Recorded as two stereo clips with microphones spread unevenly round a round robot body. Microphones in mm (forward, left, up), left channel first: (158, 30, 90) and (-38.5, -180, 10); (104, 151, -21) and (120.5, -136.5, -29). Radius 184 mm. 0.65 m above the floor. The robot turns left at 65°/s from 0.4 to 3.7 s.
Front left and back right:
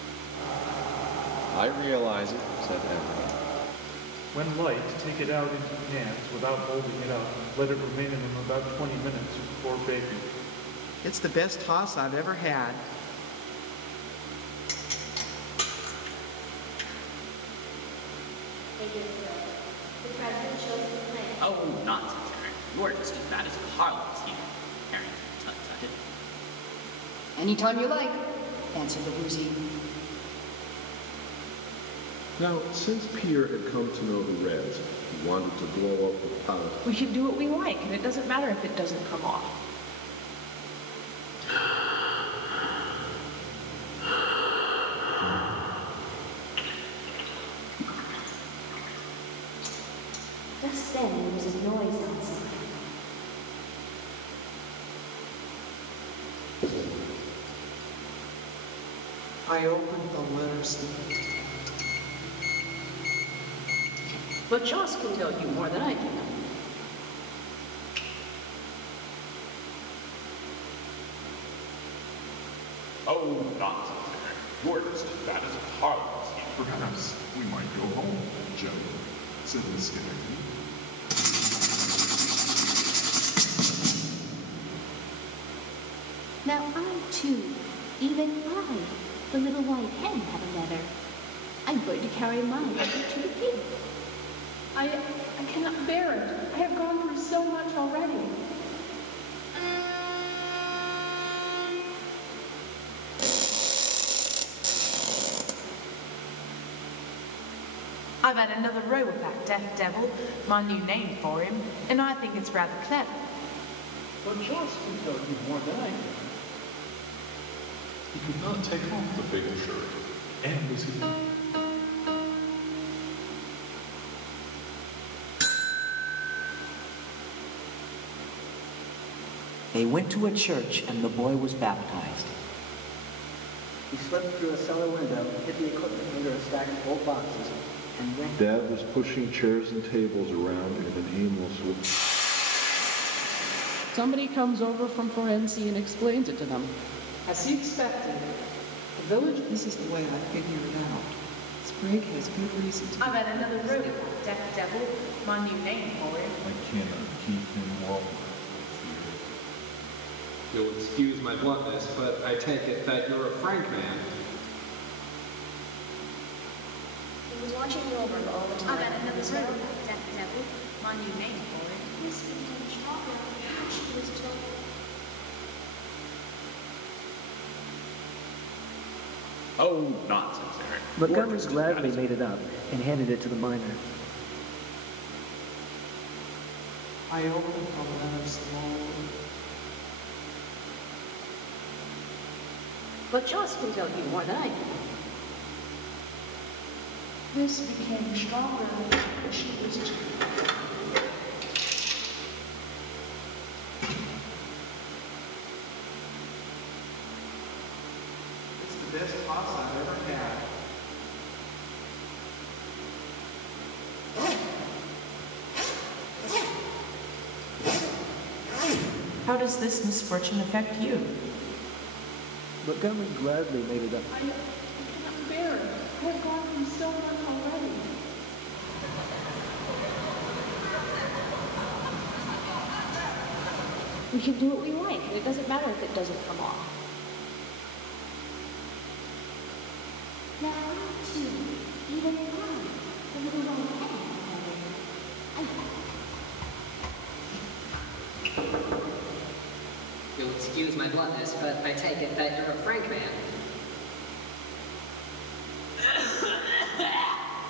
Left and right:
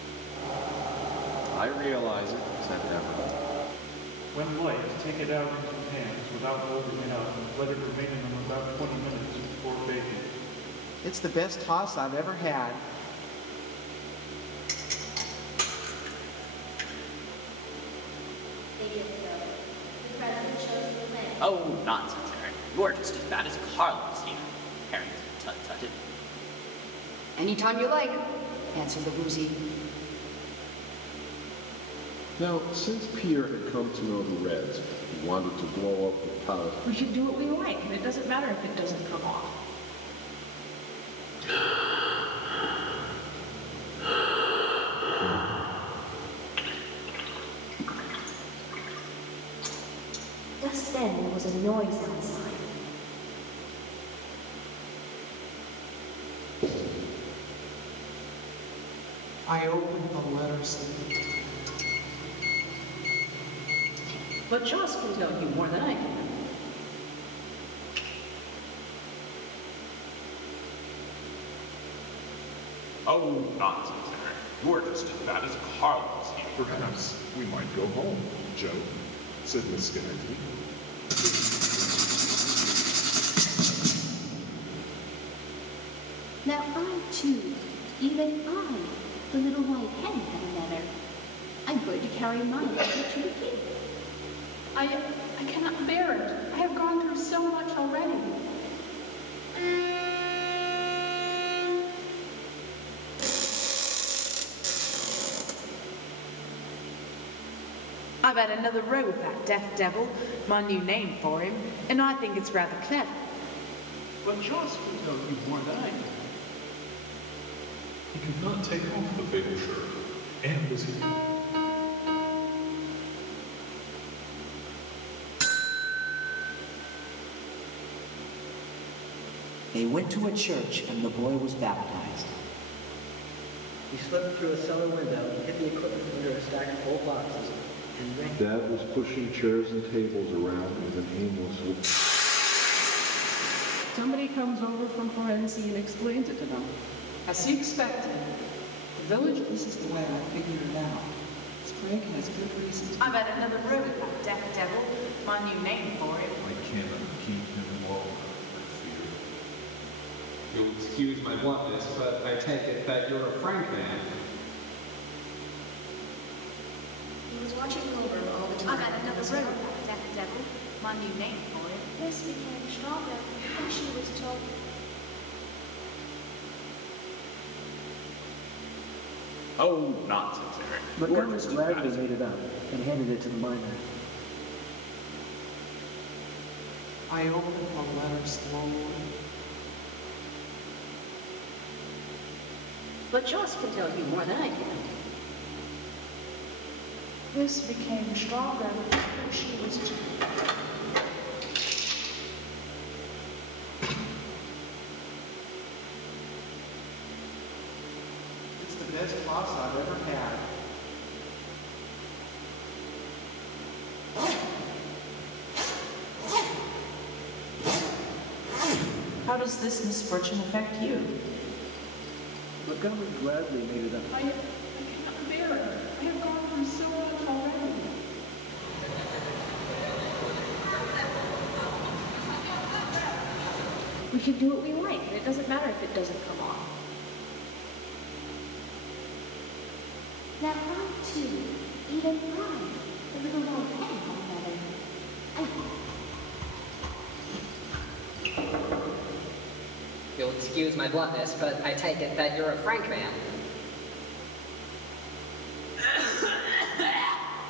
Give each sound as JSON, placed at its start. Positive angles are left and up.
{"t": 1.5, "sound": "a man speaking", "azimuth_deg": -155, "distance_m": 0.6}
{"t": 4.3, "sound": "a man speaking", "azimuth_deg": -115, "distance_m": 1.1}
{"t": 11.0, "sound": "a man speaking", "azimuth_deg": 35, "distance_m": 0.5}
{"t": 14.7, "sound": "a pop", "azimuth_deg": -30, "distance_m": 1.8}
{"t": 18.8, "sound": "a woman speaking", "azimuth_deg": -65, "distance_m": 4.5}
{"t": 21.4, "sound": "a man speaking", "azimuth_deg": 5, "distance_m": 1.5}
{"t": 27.4, "sound": "a woman speaking", "azimuth_deg": -35, "distance_m": 1.7}
{"t": 32.4, "sound": "a man speaking", "azimuth_deg": 45, "distance_m": 0.8}
{"t": 36.9, "sound": "a woman speaking", "azimuth_deg": -65, "distance_m": 1.4}
{"t": 41.4, "sound": "breathing", "azimuth_deg": 0, "distance_m": 5.0}
{"t": 46.6, "sound": "a gasp", "azimuth_deg": 5, "distance_m": 4.5}
{"t": 50.6, "sound": "a woman speaking", "azimuth_deg": -5, "distance_m": 2.5}
{"t": 56.6, "sound": "writing", "azimuth_deg": -15, "distance_m": 5.0}
{"t": 59.5, "sound": "a woman speaking", "azimuth_deg": -105, "distance_m": 2.0}
{"t": 61.0, "sound": "a microwave", "azimuth_deg": -20, "distance_m": 1.0}
{"t": 64.5, "sound": "a woman speaking", "azimuth_deg": -45, "distance_m": 2.5}
{"t": 68.0, "sound": "a finger snap", "azimuth_deg": -45, "distance_m": 3.0}
{"t": 73.1, "sound": "a man speaking", "azimuth_deg": 115, "distance_m": 1.1}
{"t": 76.6, "sound": "a man speaking", "azimuth_deg": 45, "distance_m": 1.6}
{"t": 81.1, "sound": "writing", "azimuth_deg": -45, "distance_m": 2.5}
{"t": 86.5, "sound": "a woman speaking", "azimuth_deg": 165, "distance_m": 0.6}
{"t": 92.6, "sound": "a sneeze", "azimuth_deg": 15, "distance_m": 3.5}
{"t": 94.8, "sound": "a woman speaking", "azimuth_deg": 90, "distance_m": 1.7}
{"t": 99.5, "sound": "a violin", "azimuth_deg": -90, "distance_m": 3.0}
{"t": 103.2, "sound": "crushing", "azimuth_deg": -90, "distance_m": 0.7}
{"t": 108.2, "sound": "a woman speaking", "azimuth_deg": 35, "distance_m": 1.0}
{"t": 114.2, "sound": "a woman speaking", "azimuth_deg": 125, "distance_m": 0.9}
{"t": 118.1, "sound": "a man speaking", "azimuth_deg": -35, "distance_m": 2.5}
{"t": 121.0, "sound": "a piano", "azimuth_deg": -90, "distance_m": 1.5}
{"t": 125.4, "sound": "a buzzer", "azimuth_deg": -90, "distance_m": 5.0}
{"t": 129.7, "sound": "a man speaking", "azimuth_deg": -95, "distance_m": 0.8}
{"t": 133.9, "sound": "a man speaking", "azimuth_deg": -40, "distance_m": 2.0}
{"t": 138.4, "sound": "a man speaking", "azimuth_deg": -145, "distance_m": 0.6}
{"t": 141.8, "sound": "a hiss", "azimuth_deg": 45, "distance_m": 2.0}
{"t": 143.9, "sound": "a woman speaking", "azimuth_deg": -125, "distance_m": 0.5}
{"t": 147.3, "sound": "a woman speaking", "azimuth_deg": 80, "distance_m": 1.4}
{"t": 149.5, "sound": "a woman speaking", "azimuth_deg": -135, "distance_m": 1.3}
{"t": 153.0, "sound": "a woman speaking", "azimuth_deg": 115, "distance_m": 1.3}
{"t": 156.4, "sound": "a man speaking", "azimuth_deg": 125, "distance_m": 1.2}
{"t": 160.5, "sound": "a man speaking", "azimuth_deg": -120, "distance_m": 1.2}
{"t": 167.3, "sound": "a woman speaking", "azimuth_deg": -50, "distance_m": 3.5}
{"t": 168.7, "sound": "a woman speaking", "azimuth_deg": 105, "distance_m": 0.9}
{"t": 172.0, "sound": "a woman speaking", "azimuth_deg": 10, "distance_m": 2.5}
{"t": 173.4, "sound": "whispering", "azimuth_deg": 15, "distance_m": 5.0}
{"t": 179.6, "sound": "a man speaking", "azimuth_deg": 100, "distance_m": 0.5}
{"t": 181.0, "sound": "a man speaking", "azimuth_deg": -135, "distance_m": 0.6}
{"t": 187.1, "sound": "a woman speaking", "azimuth_deg": 105, "distance_m": 1.6}
{"t": 193.1, "sound": "a woman speaking", "azimuth_deg": -40, "distance_m": 2.0}
{"t": 197.3, "sound": "a woman speaking", "azimuth_deg": -5, "distance_m": 3.0}
{"t": 198.9, "sound": "a sliding door", "azimuth_deg": -95, "distance_m": 1.2}
{"t": 201.4, "sound": "crumpling", "azimuth_deg": -70, "distance_m": 4.0}
{"t": 203.8, "sound": "a splash", "azimuth_deg": 10, "distance_m": 2.5}
{"t": 208.6, "sound": "a man speaking", "azimuth_deg": 25, "distance_m": 3.0}
{"t": 214.2, "sound": "a zipper", "azimuth_deg": -25, "distance_m": 2.5}
{"t": 219.3, "sound": "a woman speaking", "azimuth_deg": 165, "distance_m": 1.0}
{"t": 222.6, "sound": "a man speaking", "azimuth_deg": -120, "distance_m": 0.6}
{"t": 224.1, "sound": "a woman speaking", "azimuth_deg": 95, "distance_m": 1.8}
{"t": 228.5, "sound": "laughter", "azimuth_deg": 25, "distance_m": 4.5}
{"t": 234.1, "sound": "a woman speaking", "azimuth_deg": 130, "distance_m": 0.7}
{"t": 240.4, "sound": "a woman speaking", "azimuth_deg": 15, "distance_m": 3.5}
{"t": 245.6, "sound": "a whoosh", "azimuth_deg": -15, "distance_m": 2.5}
{"t": 248.4, "sound": "knocking", "azimuth_deg": -85, "distance_m": 3.0}
{"t": 250.2, "sound": "a man speaking", "azimuth_deg": -5, "distance_m": 2.5}
{"t": 255.8, "sound": "a cough", "azimuth_deg": -30, "distance_m": 1.4}